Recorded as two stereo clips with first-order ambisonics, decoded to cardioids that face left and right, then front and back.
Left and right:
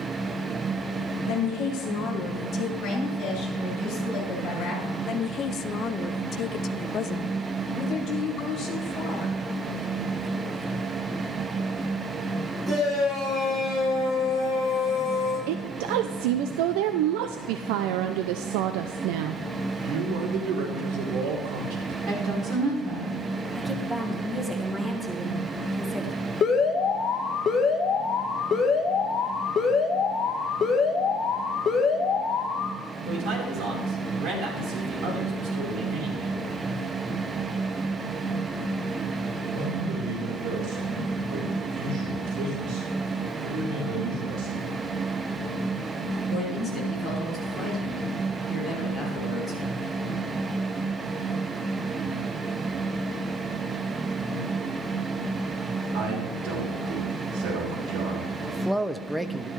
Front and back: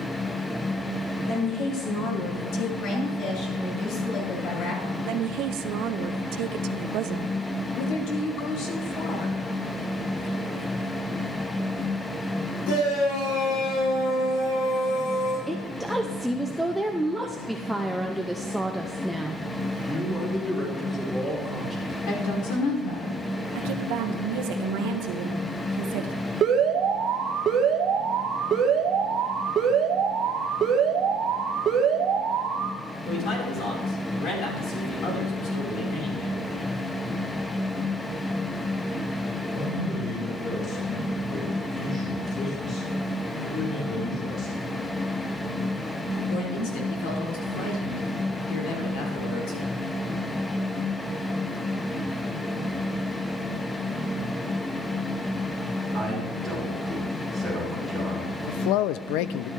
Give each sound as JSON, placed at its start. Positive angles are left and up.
{"t": 1.3, "sound": "a woman speaking", "azimuth_deg": 60, "distance_m": 1.7}
{"t": 2.8, "sound": "a woman speaking", "azimuth_deg": 50, "distance_m": 6.5}
{"t": 5.0, "sound": "a woman speaking", "azimuth_deg": 145, "distance_m": 0.5}
{"t": 7.7, "sound": "a woman speaking", "azimuth_deg": 30, "distance_m": 2.5}
{"t": 12.7, "sound": "a shout", "azimuth_deg": 0, "distance_m": 4.0}
{"t": 15.5, "sound": "a woman speaking", "azimuth_deg": -95, "distance_m": 0.6}
{"t": 19.8, "sound": "a man speaking", "azimuth_deg": -85, "distance_m": 3.0}
{"t": 22.1, "sound": "a woman speaking", "azimuth_deg": -35, "distance_m": 4.5}
{"t": 23.6, "sound": "a woman speaking", "azimuth_deg": -170, "distance_m": 1.5}
{"t": 26.4, "sound": "an alarm", "azimuth_deg": 140, "distance_m": 1.2}
{"t": 33.1, "sound": "a man speaking", "azimuth_deg": -50, "distance_m": 4.5}
{"t": 39.5, "sound": "a man speaking", "azimuth_deg": -70, "distance_m": 4.5}
{"t": 46.3, "sound": "a man speaking", "azimuth_deg": 5, "distance_m": 5.5}
{"t": 55.9, "sound": "a man speaking", "azimuth_deg": -75, "distance_m": 3.0}
{"t": 58.5, "sound": "a man speaking", "azimuth_deg": 0, "distance_m": 0.5}